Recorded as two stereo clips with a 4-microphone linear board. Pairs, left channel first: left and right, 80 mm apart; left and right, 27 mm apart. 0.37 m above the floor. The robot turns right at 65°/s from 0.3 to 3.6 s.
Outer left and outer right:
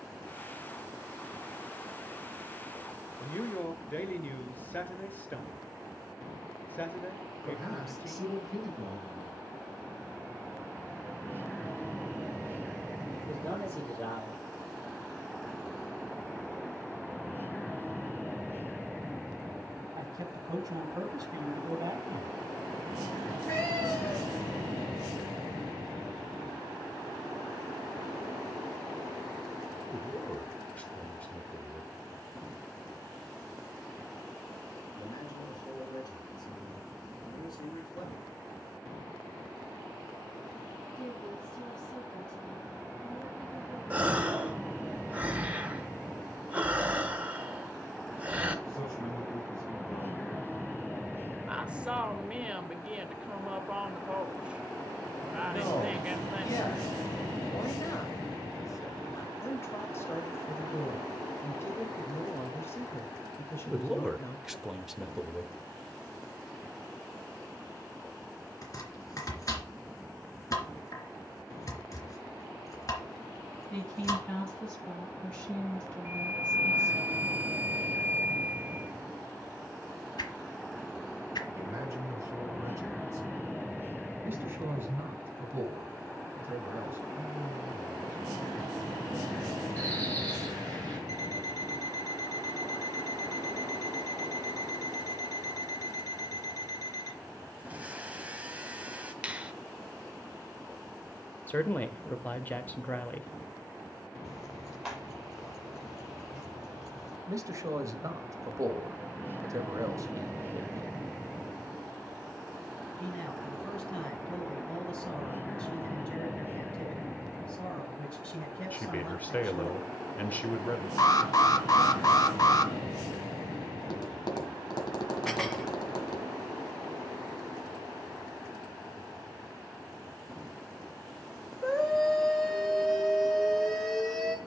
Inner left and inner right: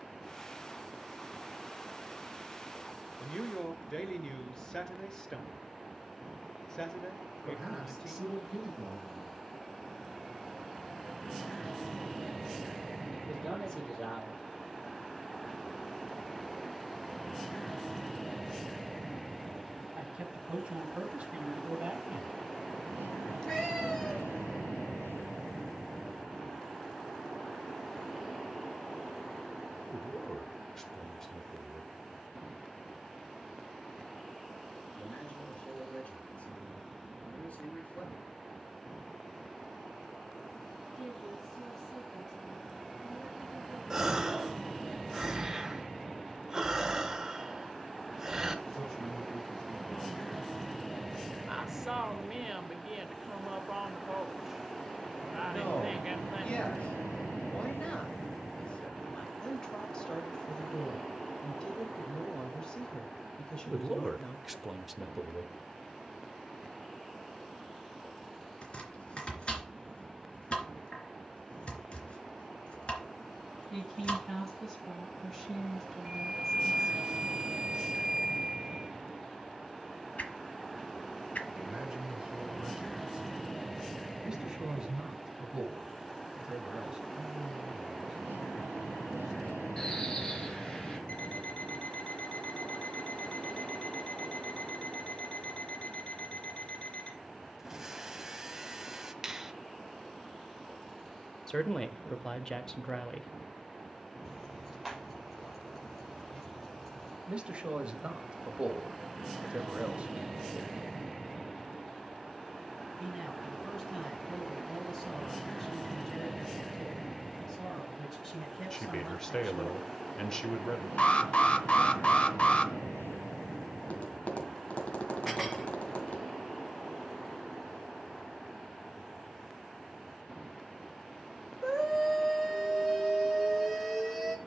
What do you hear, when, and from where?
3.2 s a man speaking: 35° left (ahead or behind), 1.0 m; by 8.3 s 25° left (ahead or behind), 1.0 m
7.4 s a man speaking: centre (ahead or behind), 3.5 m
13.1 s a man speaking: 15° left (ahead or behind), 6.5 m
20.0 s a man speaking: 55° right (ahead or behind), 1.8 m
23.2 s a cat meowing: 30° left (ahead or behind), 5 m
29.9 s a man speaking: 20° left (ahead or behind), 1.2 m
35.0 s a man speaking: 55° left (ahead or behind), 3 m
41.0 s a woman speaking: 10° left (ahead or behind), 5.5 m
43.9 s a gasp: 20° right (ahead or behind), 1.2 m
48.6 s a man speaking: 10° left (ahead or behind), 4 m
51.5 s a woman speaking: 15° right (ahead or behind), 0.9 m
55.5 s a man speaking: 45° left (ahead or behind), 2 m
59.4 s a woman speaking: 35° left (ahead or behind), 1.9 m
63.7 s a man speaking: 5° right (ahead or behind), 0.9 m
68.6 s chopping: 45° left (ahead or behind), 3 m
73.7 s a woman speaking: 15° left (ahead or behind), 5.5 m
76.0 s a flute: 25° right (ahead or behind), 0.7 m
80.2 s a whoosh: 65° left (ahead or behind), 1.3 m
81.5 s a man speaking: 35° right (ahead or behind), 1.9 m
84.2 s a man speaking: 25° right (ahead or behind), 3.5 m
87.1 s a man speaking: 25° right (ahead or behind), 4 m
89.8 s a bird: 20° left (ahead or behind), 4 m
91.1 s an alarm clock: 50° left (ahead or behind), 3 m
97.6 s a blender: 20° right (ahead or behind), 0.9 m
99.2 s a finger snap: 15° right (ahead or behind), 0.8 m
101.5 s a man speaking: 25° left (ahead or behind), 1.0 m
104.2 s ticking: 5° right (ahead or behind), 7 m
107.3 s a man speaking: 45° right (ahead or behind), 1.2 m
113.0 s a man speaking: 15° left (ahead or behind), 2.5 m
118.7 s a man speaking: 20° left (ahead or behind), 1.2 m
121.0 s an alarm: 50° left (ahead or behind), 0.9 m
123.8 s tapping: 65° left (ahead or behind), 1.8 m
125.2 s dishes clattering: 5° left (ahead or behind), 1.7 m
131.6 s a scream: 5° left (ahead or behind), 1.1 m